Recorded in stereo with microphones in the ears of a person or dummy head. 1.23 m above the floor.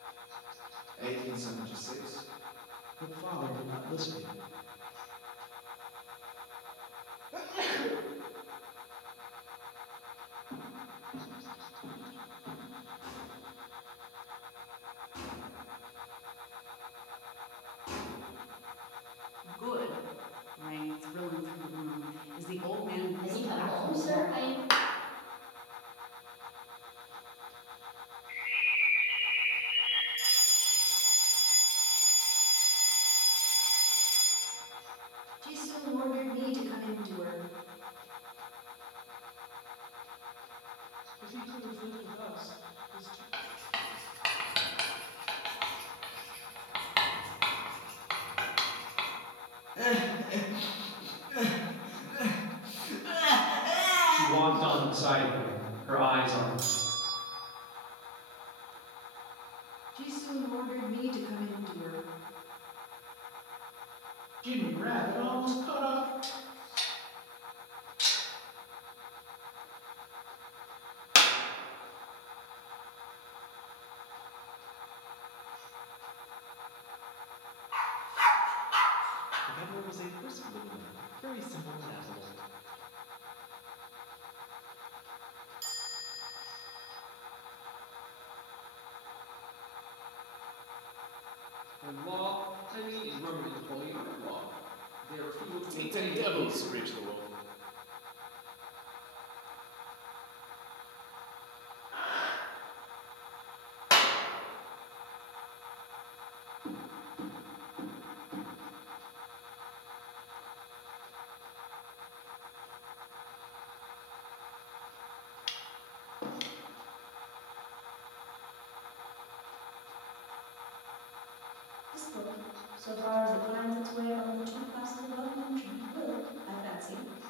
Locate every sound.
1.0 s a man speaking: 15° right (ahead or behind), 1.8 m; by 2.2 s 45° right (ahead or behind), 0.9 m
3.0 s a man speaking: 55° left (ahead or behind), 0.6 m
7.3 s a sneeze: 5° right (ahead or behind), 0.7 m
10.5 s footsteps: 10° right (ahead or behind), 1.6 m; by 12.6 s 40° right (ahead or behind), 2 m
13.0 s knocking: 75° left (ahead or behind), 1.0 m
19.4 s a woman speaking: 50° left (ahead or behind), 0.7 m
23.2 s a woman speaking: 70° right (ahead or behind), 1.6 m
24.7 s a clap: 55° left (ahead or behind), 0.8 m
28.3 s a bird: 40° left (ahead or behind), 1.0 m
30.2 s a fire alarm: 35° right (ahead or behind), 1.6 m
35.4 s a woman speaking: 65° right (ahead or behind), 1.9 m
41.2 s a woman speaking: 20° left (ahead or behind), 1.0 m
43.3 s writing: centre (ahead or behind), 0.6 m
49.8 s crying: 30° left (ahead or behind), 0.9 m
54.1 s a man speaking: 10° right (ahead or behind), 1.8 m
56.6 s a bell: 75° right (ahead or behind), 0.9 m
60.0 s a woman speaking: 50° left (ahead or behind), 0.8 m
64.4 s a woman speaking: 10° right (ahead or behind), 0.8 m
66.2 s a camera shutter: 45° left (ahead or behind), 1.8 m
71.2 s a clap: 75° left (ahead or behind), 0.6 m
77.7 s a dog barking: 25° left (ahead or behind), 0.8 m
79.5 s a man speaking: 20° left (ahead or behind), 0.7 m
85.6 s a chime: 50° right (ahead or behind), 1.3 m
91.8 s a man speaking: 15° right (ahead or behind), 0.5 m
95.7 s a man speaking: 20° right (ahead or behind), 0.5 m
101.9 s breathing: 20° left (ahead or behind), 1.1 m
103.9 s a clap: 20° left (ahead or behind), 0.8 m
106.6 s footsteps: 20° right (ahead or behind), 2.0 m; by 108.5 s 30° right (ahead or behind), 2.5 m
115.5 s tapping: 45° left (ahead or behind), 0.6 m
121.9 s a woman speaking: 55° right (ahead or behind), 1.9 m